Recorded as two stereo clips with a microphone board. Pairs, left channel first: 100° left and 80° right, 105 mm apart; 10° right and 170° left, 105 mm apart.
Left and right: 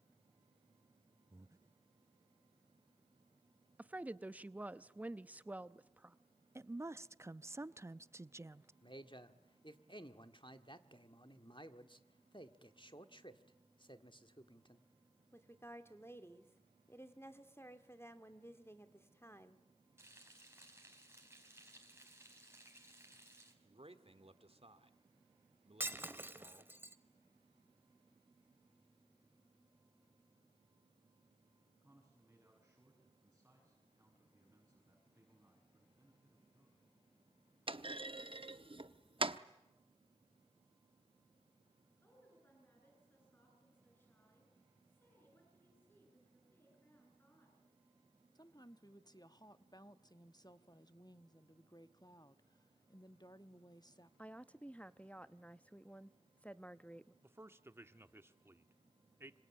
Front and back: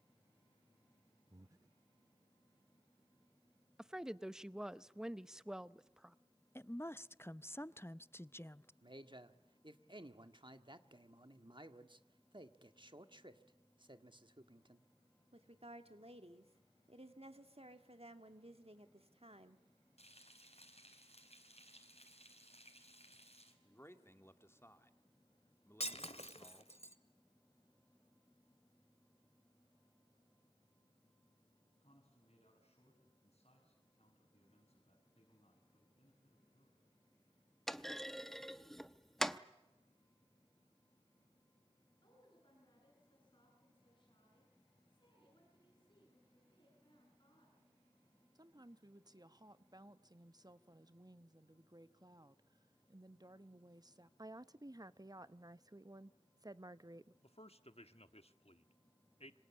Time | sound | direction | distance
1.3 | breathing | 135° right | 0.6 m
3.8 | a woman speaking | 115° right | 0.6 m
6.5 | a woman speaking | 55° right | 0.5 m
8.8 | a man speaking | 135° left | 1.5 m
15.3 | a woman speaking | 165° left | 1.9 m
20.0 | frying | 15° right | 5 m
23.6 | a man speaking | 75° right | 2.0 m
25.8 | breaking glass | 10° right | 1.4 m
31.8 | a man speaking | 5° right | 6 m
37.7 | a clunk | 100° right | 0.9 m
42.0 | a woman speaking | 30° left | 9.5 m
48.4 | a woman speaking | 130° left | 1.1 m
54.2 | a woman speaking | 165° left | 0.7 m
57.2 | a man speaking | 15° right | 1.3 m